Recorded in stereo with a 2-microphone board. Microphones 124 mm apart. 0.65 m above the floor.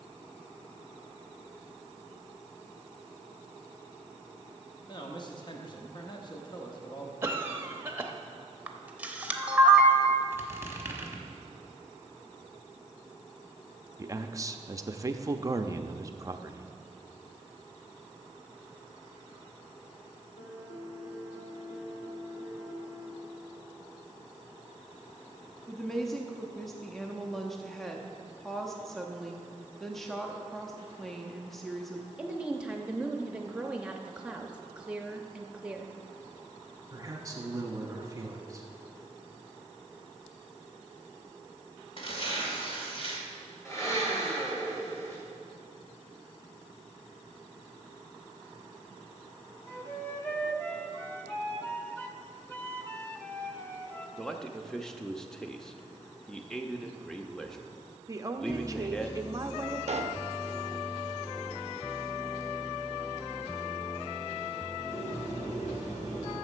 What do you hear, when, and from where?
4.9 s a man speaking: 35° left (ahead or behind), 0.9 m
7.2 s a cough: 20° right (ahead or behind), 0.8 m
8.7 s a camera shutter: 10° right (ahead or behind), 0.8 m
10.3 s a squeak: 20° right (ahead or behind), 1.2 m
14.0 s a man speaking: 25° right (ahead or behind), 0.5 m
20.4 s a piano: 65° left (ahead or behind), 1.9 m
25.7 s a woman speaking: centre (ahead or behind), 0.9 m
32.2 s a woman speaking: 10° right (ahead or behind), 0.6 m
36.9 s a man speaking: 25° right (ahead or behind), 1.3 m
42.0 s tearing paper: 50° left (ahead or behind), 2.0 m
43.6 s a blender: 25° left (ahead or behind), 3 m
49.7 s a flute: 15° left (ahead or behind), 0.8 m
54.2 s a man speaking: 5° left (ahead or behind), 0.7 m
58.1 s a woman speaking: 25° right (ahead or behind), 0.7 m
59.9 s a pop: 60° right (ahead or behind), 0.5 m
64.9 s a bird: 75° left (ahead or behind), 3 m